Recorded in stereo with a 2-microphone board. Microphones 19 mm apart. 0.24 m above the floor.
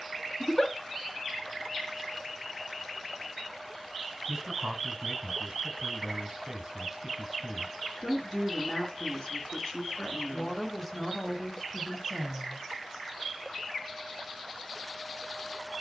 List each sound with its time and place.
0.4 s a giggle: 35° left (ahead or behind), 1.1 m
4.3 s a man speaking: 20° right (ahead or behind), 1.2 m
8.0 s a woman speaking: 45° left (ahead or behind), 3.5 m
10.3 s a woman speaking: 20° left (ahead or behind), 1.3 m